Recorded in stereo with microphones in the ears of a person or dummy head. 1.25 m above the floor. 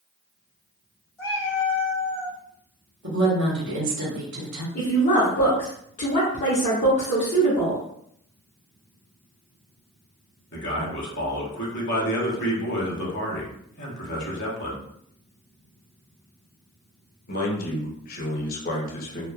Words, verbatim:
The blood mounted instantly to the temple. If you love books, to what place are books so suitable? The guide was followed quickly by the other three boys of the party and Professor Zeppelin. Mind you, Julius wagged his finger.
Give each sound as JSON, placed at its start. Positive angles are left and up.
{"t": 1.2, "sound": "a cat meowing", "side_deg": 15, "distance_m": 0.8}
{"t": 3.0, "sound": "a woman speaking", "side_deg": -60, "distance_m": 0.8}
{"t": 4.8, "sound": "a woman speaking", "side_deg": 40, "distance_m": 0.7}
{"t": 10.5, "sound": "a man speaking", "side_deg": 55, "distance_m": 0.8}
{"t": 17.3, "sound": "a man speaking", "side_deg": 50, "distance_m": 0.6}